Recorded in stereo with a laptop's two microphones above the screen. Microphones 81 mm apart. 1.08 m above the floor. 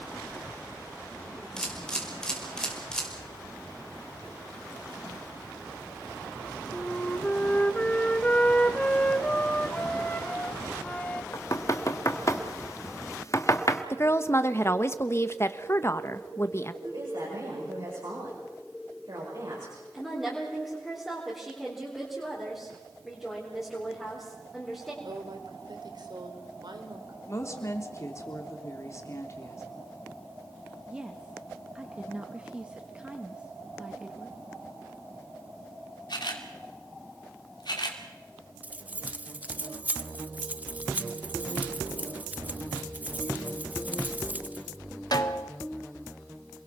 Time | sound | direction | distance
1.6 | a camera shutter | 10° left (ahead or behind) | 5 m
6.7 | a flute | 20° left (ahead or behind) | 0.9 m
11.3 | knocking | 40° left (ahead or behind) | 1.0 m
13.9 | a woman speaking | 35° left (ahead or behind) | 1.2 m
16.8 | a woman speaking | 65° right (ahead or behind) | 5.5 m
19.9 | a woman speaking | 5° right (ahead or behind) | 4 m
25.0 | a woman speaking | 65° right (ahead or behind) | 3.5 m
27.3 | a woman speaking | 40° left (ahead or behind) | 3.5 m
30.9 | a woman speaking | 15° right (ahead or behind) | 1.7 m
36.1 | a camera shutter | 70° left (ahead or behind) | 3 m
38.6 | keys jangling | 20° right (ahead or behind) | 0.5 m
45.1 | a snare drum | 55° left (ahead or behind) | 1.1 m